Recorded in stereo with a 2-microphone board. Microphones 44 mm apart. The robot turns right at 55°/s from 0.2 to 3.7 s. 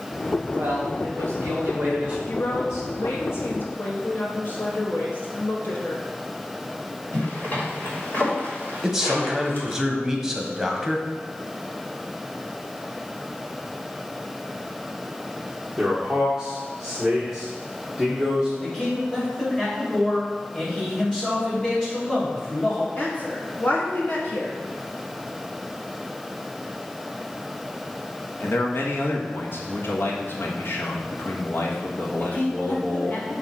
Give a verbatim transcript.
Well, it was the only way to... He wrote, Wade seems blinking on her slender waist and looked at her. It's some kind of preserved meat, said the doctor. There are hawks, snakes, dingoes. The king left them at the door, and he himself advanced alone through the hall. Answer. Why have we met here? And there are many other points in which a likeness might be shown between the life of the alleged Wolf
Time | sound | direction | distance
0.5 | a man speaking | 125° right | 2.5 m
2.3 | a woman speaking | 55° left | 1.1 m
7.1 | a zipper | 40° left (ahead or behind) | 2.5 m
8.8 | a man speaking | 5° right (ahead or behind) | 1.4 m
15.8 | a man speaking | 10° right (ahead or behind) | 1.6 m
18.6 | a man speaking | 20° left (ahead or behind) | 3 m
23.0 | a woman speaking | 40° left (ahead or behind) | 2 m
28.4 | a man speaking | 55° left (ahead or behind) | 1.6 m
32.2 | a man speaking | 40° left (ahead or behind) | 2.0 m